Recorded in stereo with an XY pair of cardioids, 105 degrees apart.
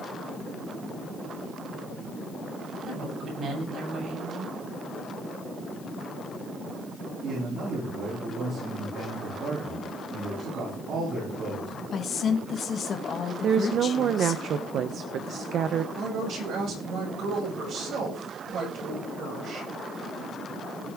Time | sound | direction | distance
2.8 | a woman speaking | 55° right | 9.5 m
7.2 | a man speaking | 60° right | 9 m
11.9 | a woman speaking | 50° left | 2.5 m
13.4 | a woman speaking | 60° right | 0.8 m
15.9 | a woman speaking | 65° right | 7 m